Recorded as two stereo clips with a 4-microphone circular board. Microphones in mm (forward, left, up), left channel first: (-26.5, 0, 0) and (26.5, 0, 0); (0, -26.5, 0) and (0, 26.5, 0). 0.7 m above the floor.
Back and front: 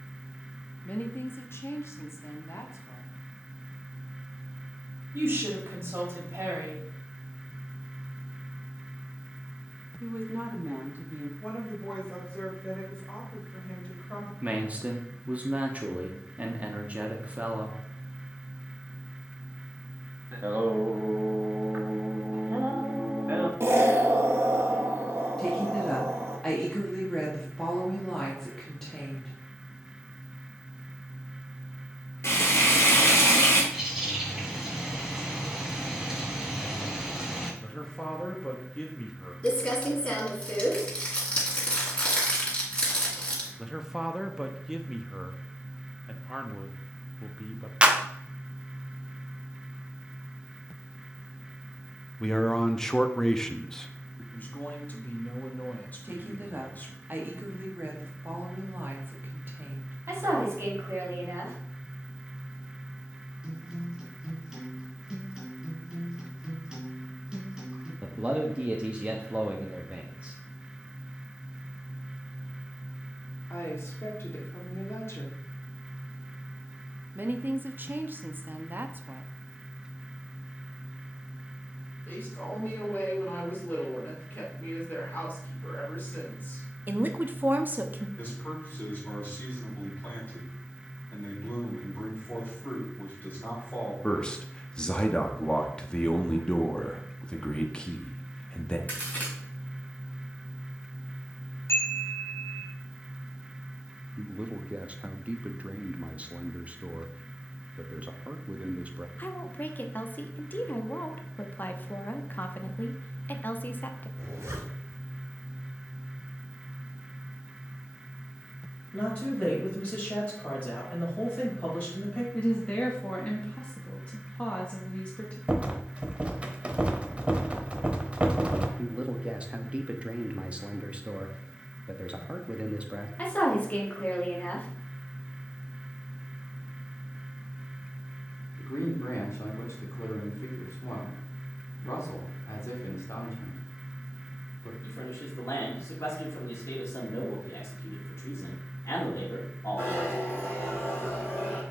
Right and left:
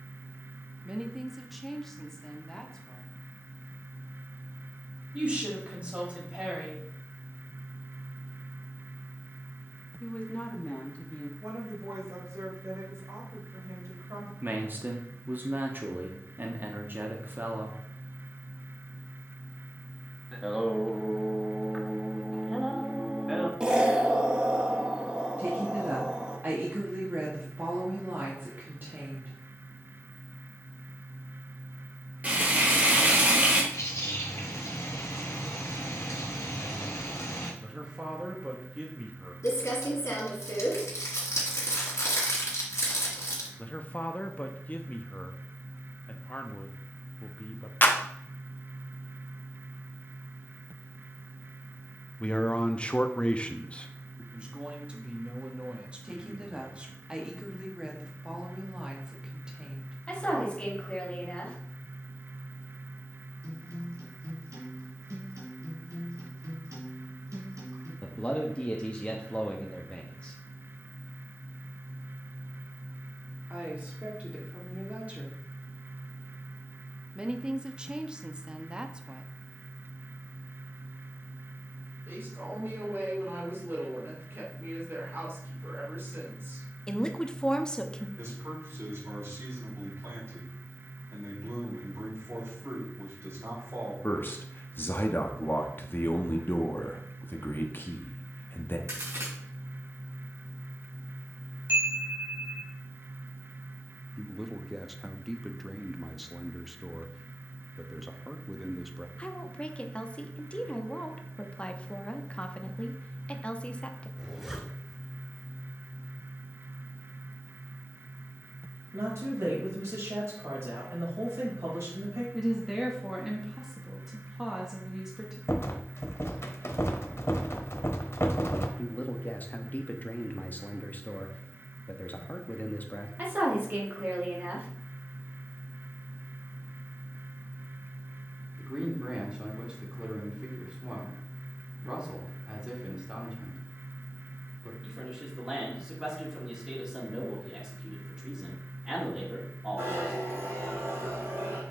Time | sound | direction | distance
0.8 | a woman speaking | 145° left | 0.6 m
5.1 | a woman speaking | 30° left | 1.8 m
10.0 | a woman speaking | 35° right | 1.0 m
11.4 | a woman speaking | 105° left | 3 m
14.4 | a man speaking | 55° left | 1.0 m
20.3 | singing | 15° left | 0.9 m
23.6 | an explosion | 20° left | 1.1 m
25.4 | a woman speaking | 100° left | 1.4 m
32.2 | frying | 145° left | 2.0 m
33.7 | a bird | 80° right | 1.6 m
37.6 | a man speaking | 130° left | 0.9 m
39.4 | crumpling | 110° right | 2.5 m
43.6 | a man speaking | 75° right | 0.5 m
47.8 | a clap | 60° right | 0.8 m
52.2 | a man speaking | 115° right | 0.5 m
54.3 | a man speaking | 145° left | 1.2 m
56.0 | a woman speaking | 25° left | 1.2 m
60.1 | a woman speaking | 25° right | 2 m
63.4 | a guitar | 75° left | 3 m
68.0 | a man speaking | 40° right | 0.7 m
73.5 | a woman speaking | 150° left | 1.4 m
77.2 | a woman speaking | 25° left | 0.6 m
82.1 | a man speaking | 130° left | 2.5 m
86.9 | a woman speaking | 25° right | 0.7 m
88.2 | a man speaking | 120° left | 4 m
94.0 | a man speaking | 115° right | 0.9 m
98.9 | a crack | 120° left | 3 m
101.7 | a chime | 140° left | 3 m
104.2 | a man speaking | 5° left | 0.6 m
109.2 | a woman speaking | 150° right | 0.7 m
114.2 | a zipper | 5° left | 1.5 m
118.9 | a woman speaking | 110° left | 4 m
122.3 | a woman speaking | 155° left | 1.0 m
125.5 | a rattle | 65° right | 0.7 m
128.8 | a man speaking | 55° right | 0.8 m
133.2 | a woman speaking | 125° left | 1.6 m
138.6 | a man speaking | 160° left | 1.9 m
144.8 | a man speaking | 160° left | 1.9 m
149.8 | a zipper | 125° left | 4 m